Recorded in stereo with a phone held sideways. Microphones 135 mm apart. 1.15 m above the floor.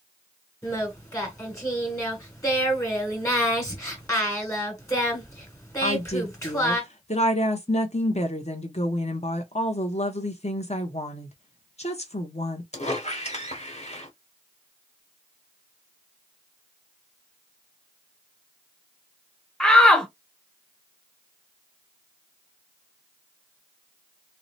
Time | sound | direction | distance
0.6 | singing | 20° left (ahead or behind) | 1.8 m
5.8 | a woman speaking | 55° left (ahead or behind) | 0.9 m
12.7 | a squeak | 55° left (ahead or behind) | 1.3 m
19.6 | a shout | 5° left (ahead or behind) | 0.8 m